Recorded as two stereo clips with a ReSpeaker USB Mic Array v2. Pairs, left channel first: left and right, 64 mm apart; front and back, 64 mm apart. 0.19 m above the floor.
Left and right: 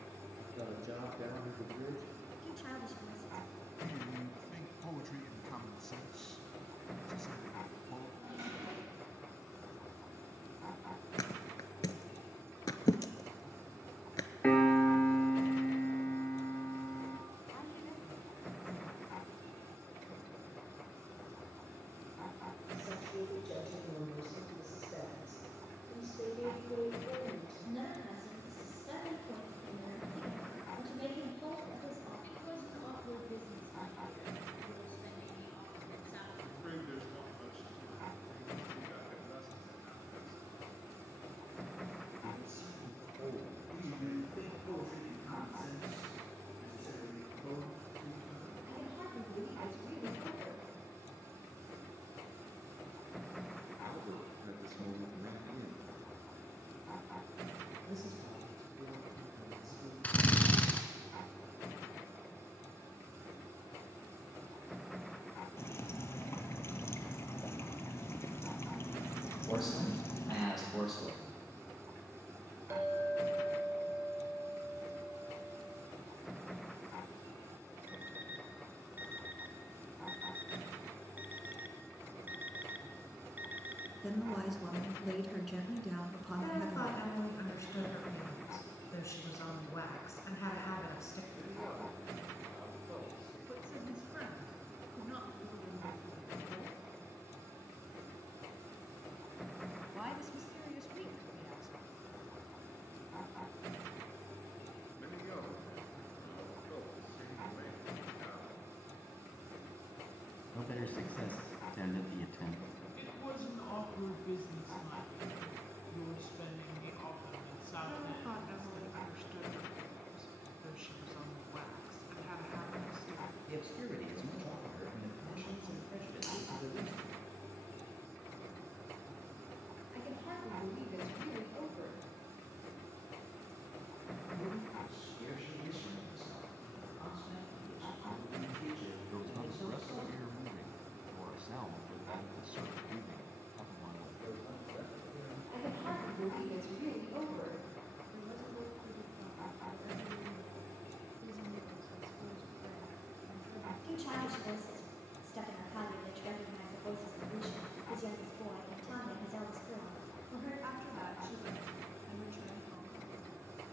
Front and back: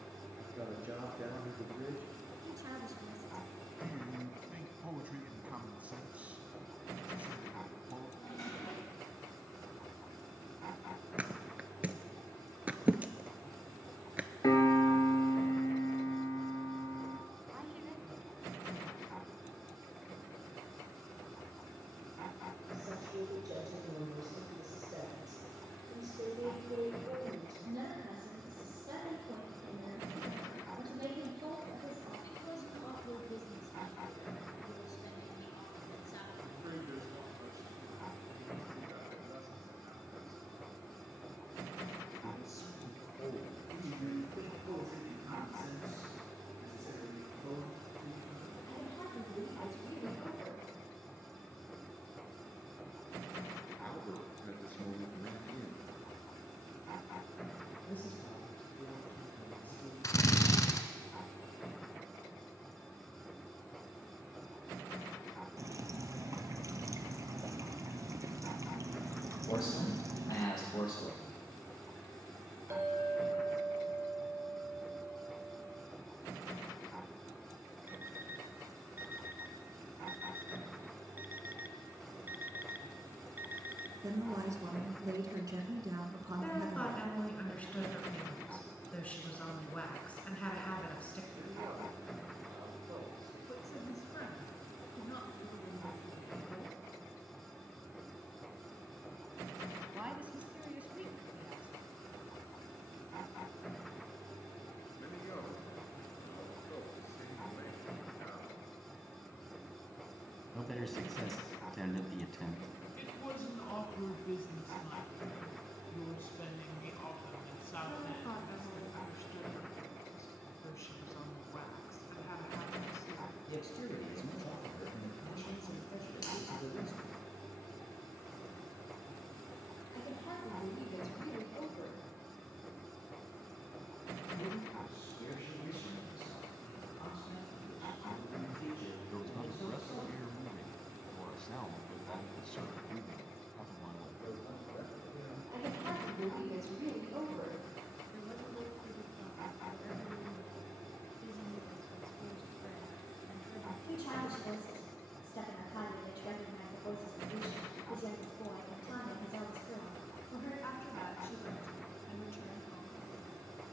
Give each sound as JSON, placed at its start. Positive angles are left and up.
{"t": 0.3, "sound": "a man speaking", "azimuth_deg": -120, "distance_m": 3.5}
{"t": 2.4, "sound": "a woman speaking", "azimuth_deg": 175, "distance_m": 2.5}
{"t": 3.8, "sound": "a man speaking", "azimuth_deg": 165, "distance_m": 1.1}
{"t": 8.2, "sound": "a drawer", "azimuth_deg": -40, "distance_m": 5.0}
{"t": 11.2, "sound": "a thud", "azimuth_deg": 110, "distance_m": 0.5}
{"t": 14.4, "sound": "a piano", "azimuth_deg": 25, "distance_m": 1.3}
{"t": 17.5, "sound": "a woman speaking", "azimuth_deg": 115, "distance_m": 1.2}
{"t": 22.7, "sound": "a woman speaking", "azimuth_deg": 170, "distance_m": 3.5}
{"t": 27.6, "sound": "a woman speaking", "azimuth_deg": -175, "distance_m": 7.5}
{"t": 32.2, "sound": "a woman speaking", "azimuth_deg": 25, "distance_m": 2.5}
{"t": 36.4, "sound": "a man speaking", "azimuth_deg": 175, "distance_m": 2.5}
{"t": 42.2, "sound": "a man speaking", "azimuth_deg": -40, "distance_m": 3.0}
{"t": 43.7, "sound": "a man speaking", "azimuth_deg": 165, "distance_m": 2.5}
{"t": 48.6, "sound": "a woman speaking", "azimuth_deg": -35, "distance_m": 4.5}
{"t": 53.8, "sound": "a man speaking", "azimuth_deg": -60, "distance_m": 2.0}
{"t": 57.9, "sound": "a man speaking", "azimuth_deg": -60, "distance_m": 2.5}
{"t": 60.0, "sound": "a drill", "azimuth_deg": 30, "distance_m": 0.8}
{"t": 65.6, "sound": "dripping", "azimuth_deg": 140, "distance_m": 0.7}
{"t": 69.5, "sound": "a man speaking", "azimuth_deg": 0, "distance_m": 7.0}
{"t": 72.7, "sound": "a clink", "azimuth_deg": -135, "distance_m": 2.0}
{"t": 77.9, "sound": "an alarm clock", "azimuth_deg": -135, "distance_m": 0.7}
{"t": 84.0, "sound": "a woman speaking", "azimuth_deg": -175, "distance_m": 2.5}
{"t": 86.4, "sound": "a woman speaking", "azimuth_deg": 65, "distance_m": 2.5}
{"t": 91.3, "sound": "a man speaking", "azimuth_deg": -175, "distance_m": 5.5}
{"t": 93.5, "sound": "a woman speaking", "azimuth_deg": -15, "distance_m": 2.5}
{"t": 99.9, "sound": "a woman speaking", "azimuth_deg": -160, "distance_m": 1.2}
{"t": 105.0, "sound": "a man speaking", "azimuth_deg": 35, "distance_m": 2.5}
{"t": 110.5, "sound": "a man speaking", "azimuth_deg": 80, "distance_m": 1.2}
{"t": 113.0, "sound": "a woman speaking", "azimuth_deg": 40, "distance_m": 1.6}
{"t": 117.9, "sound": "a woman speaking", "azimuth_deg": -15, "distance_m": 1.7}
{"t": 123.5, "sound": "a man speaking", "azimuth_deg": -20, "distance_m": 3.0}
{"t": 126.2, "sound": "a finger snap", "azimuth_deg": 10, "distance_m": 3.5}
{"t": 129.9, "sound": "a woman speaking", "azimuth_deg": -25, "distance_m": 2.5}
{"t": 134.3, "sound": "a man speaking", "azimuth_deg": 5, "distance_m": 5.5}
{"t": 139.1, "sound": "a man speaking", "azimuth_deg": -55, "distance_m": 1.0}
{"t": 144.2, "sound": "a man speaking", "azimuth_deg": 15, "distance_m": 8.0}
{"t": 145.5, "sound": "a woman speaking", "azimuth_deg": -140, "distance_m": 5.0}
{"t": 148.1, "sound": "a woman speaking", "azimuth_deg": -80, "distance_m": 2.5}
{"t": 153.8, "sound": "a woman speaking", "azimuth_deg": 5, "distance_m": 5.0}
{"t": 160.6, "sound": "a woman speaking", "azimuth_deg": -45, "distance_m": 2.0}